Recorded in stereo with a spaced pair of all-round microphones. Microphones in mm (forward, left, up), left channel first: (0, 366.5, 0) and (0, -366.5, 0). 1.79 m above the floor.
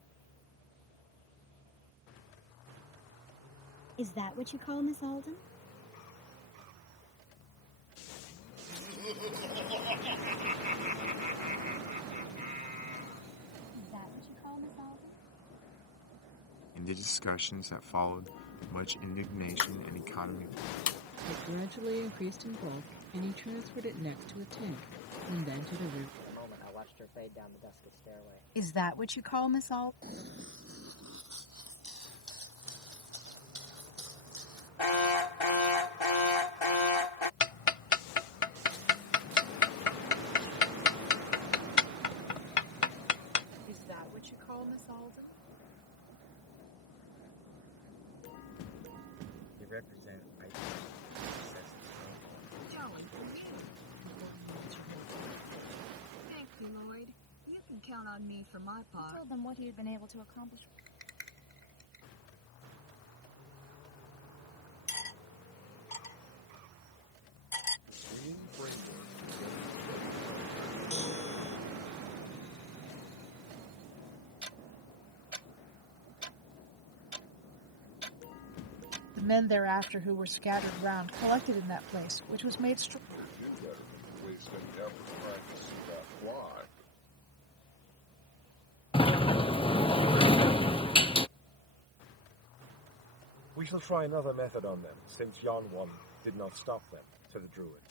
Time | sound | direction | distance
4.0 | a woman speaking | 10° left (ahead or behind) | ?
8.7 | laughter | 10° right (ahead or behind) | ?
13.7 | a woman speaking | 40° right (ahead or behind) | ?
16.8 | a man speaking | 25° left (ahead or behind) | ?
19.5 | a pop | 60° left (ahead or behind) | ?
21.3 | a woman speaking | 15° right (ahead or behind) | ?
26.2 | a man speaking | 70° left (ahead or behind) | ?
28.6 | a woman speaking | 35° left (ahead or behind) | ?
30.0 | running footsteps | 10° right (ahead or behind) | ?
34.8 | an alarm | 40° left (ahead or behind) | ?
37.4 | ticking | 50° left (ahead or behind) | ?
43.7 | a woman speaking | 75° right (ahead or behind) | ?
49.6 | a man speaking | 15° right (ahead or behind) | ?
52.7 | a woman speaking | 45° right (ahead or behind) | ?
59.0 | a woman speaking | 40° left (ahead or behind) | ?
60.8 | a rattle | 75° right (ahead or behind) | ?
64.9 | cutlery clinking | 45° left (ahead or behind) | ?
67.9 | a man speaking | 55° right (ahead or behind) | ?
70.9 | a chime | 10° left (ahead or behind) | ?
74.4 | ticking | 55° right (ahead or behind) | ?
79.2 | a woman speaking | 40° right (ahead or behind) | ?
83.1 | a man speaking | 75° left (ahead or behind) | ?
88.9 | a sliding door | 10° left (ahead or behind) | ?
93.6 | a man speaking | 60° right (ahead or behind) | ?